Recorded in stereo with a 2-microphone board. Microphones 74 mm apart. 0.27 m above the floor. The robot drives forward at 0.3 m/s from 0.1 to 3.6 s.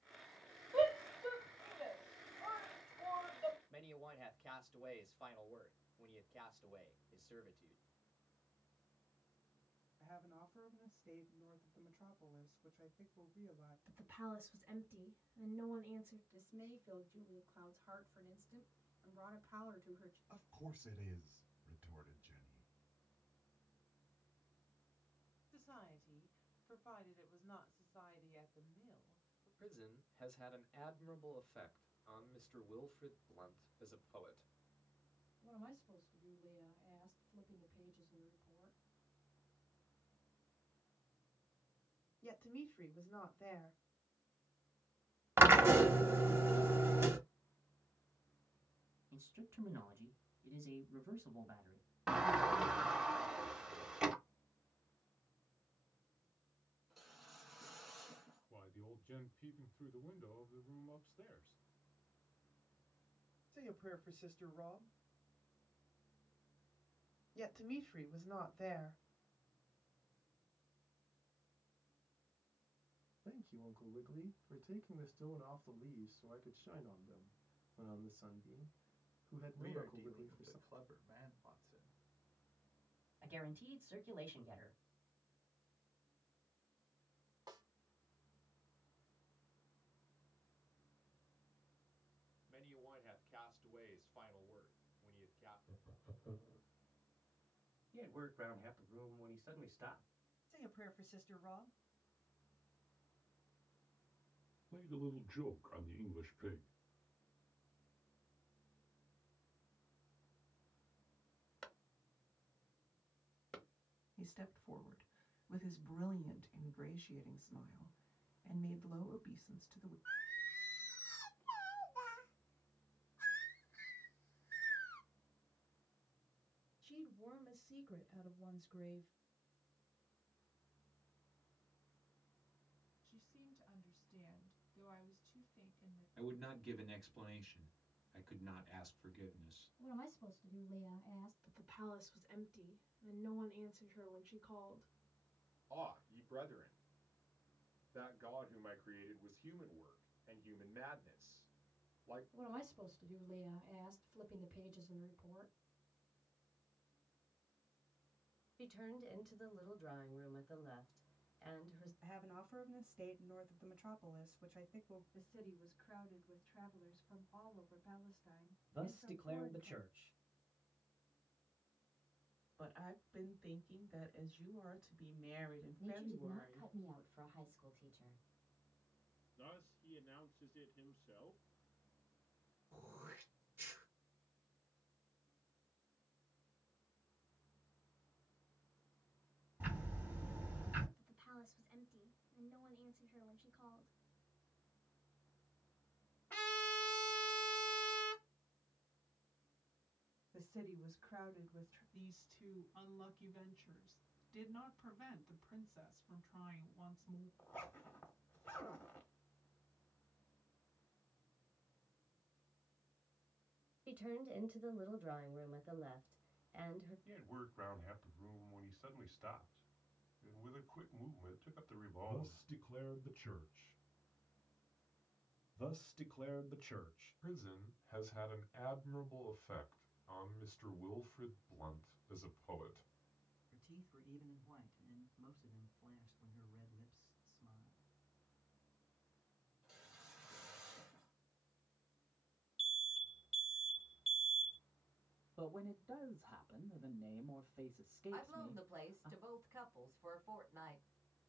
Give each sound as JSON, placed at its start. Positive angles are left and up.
{"t": 0.7, "sound": "a shout", "side_deg": -15, "distance_m": 1.7}
{"t": 3.7, "sound": "a man speaking", "side_deg": 0, "distance_m": 0.9}
{"t": 10.0, "sound": "a woman speaking", "side_deg": -15, "distance_m": 1.1}
{"t": 13.8, "sound": "a woman speaking", "side_deg": -25, "distance_m": 2.5}
{"t": 16.3, "sound": "a woman speaking", "side_deg": -40, "distance_m": 1.3}
{"t": 20.3, "sound": "a man speaking", "side_deg": -25, "distance_m": 2.0}
{"t": 25.5, "sound": "a woman speaking", "side_deg": 25, "distance_m": 1.4}
{"t": 29.6, "sound": "a man speaking", "side_deg": 10, "distance_m": 0.9}
{"t": 35.4, "sound": "a woman speaking", "side_deg": -20, "distance_m": 1.6}
{"t": 42.2, "sound": "a woman speaking", "side_deg": 25, "distance_m": 0.9}
{"t": 45.4, "sound": "a drill", "side_deg": -35, "distance_m": 0.6}
{"t": 49.1, "sound": "a man speaking", "side_deg": -35, "distance_m": 1.5}
{"t": 52.1, "sound": "a sliding door", "side_deg": -10, "distance_m": 0.6}
{"t": 56.9, "sound": "a whoosh", "side_deg": 0, "distance_m": 0.9}
{"t": 58.5, "sound": "a man speaking", "side_deg": 20, "distance_m": 1.1}
{"t": 63.5, "sound": "a man speaking", "side_deg": 20, "distance_m": 1.3}
{"t": 67.3, "sound": "a woman speaking", "side_deg": 5, "distance_m": 1.0}
{"t": 73.2, "sound": "a man speaking", "side_deg": -30, "distance_m": 1.1}
{"t": 79.6, "sound": "a man speaking", "side_deg": -45, "distance_m": 1.4}
{"t": 83.2, "sound": "a woman speaking", "side_deg": -25, "distance_m": 1.9}
{"t": 87.5, "sound": "a snare drum", "side_deg": -65, "distance_m": 0.6}
{"t": 92.5, "sound": "a man speaking", "side_deg": -5, "distance_m": 1.0}
{"t": 95.7, "sound": "laughter", "side_deg": -15, "distance_m": 1.9}
{"t": 97.9, "sound": "a man speaking", "side_deg": -35, "distance_m": 1.2}
{"t": 100.5, "sound": "a man speaking", "side_deg": 30, "distance_m": 1.4}
{"t": 104.7, "sound": "a man speaking", "side_deg": -15, "distance_m": 1.5}
{"t": 111.6, "sound": "a clap", "side_deg": 10, "distance_m": 0.7}
{"t": 114.2, "sound": "a woman speaking", "side_deg": 20, "distance_m": 1.9}
{"t": 120.0, "sound": "singing", "side_deg": 30, "distance_m": 0.9}
{"t": 126.8, "sound": "a woman speaking", "side_deg": 0, "distance_m": 1.3}
{"t": 133.0, "sound": "a woman speaking", "side_deg": 10, "distance_m": 2.0}
{"t": 136.2, "sound": "a man speaking", "side_deg": 0, "distance_m": 1.7}
{"t": 139.8, "sound": "a woman speaking", "side_deg": 35, "distance_m": 1.5}
{"t": 141.4, "sound": "a woman speaking", "side_deg": -10, "distance_m": 2.0}
{"t": 145.7, "sound": "a man speaking", "side_deg": -40, "distance_m": 1.3}
{"t": 152.3, "sound": "a woman speaking", "side_deg": -15, "distance_m": 1.8}
{"t": 158.6, "sound": "a woman speaking", "side_deg": 0, "distance_m": 1.4}
{"t": 162.0, "sound": "a woman speaking", "side_deg": -15, "distance_m": 1.2}
{"t": 165.1, "sound": "a woman speaking", "side_deg": 15, "distance_m": 1.7}
{"t": 168.7, "sound": "a man speaking", "side_deg": -20, "distance_m": 0.9}
{"t": 172.6, "sound": "a woman speaking", "side_deg": -10, "distance_m": 2.0}
{"t": 175.8, "sound": "a woman speaking", "side_deg": -25, "distance_m": 1.1}
{"t": 179.4, "sound": "a man speaking", "side_deg": 30, "distance_m": 1.9}
{"t": 182.7, "sound": "throat clearing", "side_deg": -30, "distance_m": 2.0}
{"t": 189.6, "sound": "ticking", "side_deg": -25, "distance_m": 2.5}
{"t": 191.0, "sound": "a woman speaking", "side_deg": -10, "distance_m": 2.0}
{"t": 196.3, "sound": "a trumpet", "side_deg": 25, "distance_m": 1.0}
{"t": 200.3, "sound": "a woman speaking", "side_deg": -45, "distance_m": 1.2}
{"t": 201.9, "sound": "a woman speaking", "side_deg": 0, "distance_m": 2.0}
{"t": 207.4, "sound": "a zipper", "side_deg": 25, "distance_m": 0.9}
{"t": 213.9, "sound": "a woman speaking", "side_deg": -20, "distance_m": 1.0}
{"t": 217.1, "sound": "a man speaking", "side_deg": -5, "distance_m": 1.5}
{"t": 222.1, "sound": "a man speaking", "side_deg": 20, "distance_m": 1.7}
{"t": 225.6, "sound": "a man speaking", "side_deg": 10, "distance_m": 0.9}
{"t": 227.2, "sound": "a man speaking", "side_deg": 30, "distance_m": 1.3}
{"t": 233.5, "sound": "a man speaking", "side_deg": -20, "distance_m": 2.5}
{"t": 239.6, "sound": "a whoosh", "side_deg": -10, "distance_m": 2.5}
{"t": 242.6, "sound": "an alarm", "side_deg": -5, "distance_m": 0.8}
{"t": 245.4, "sound": "a man speaking", "side_deg": -25, "distance_m": 1.2}
{"t": 248.1, "sound": "a woman speaking", "side_deg": -40, "distance_m": 1.7}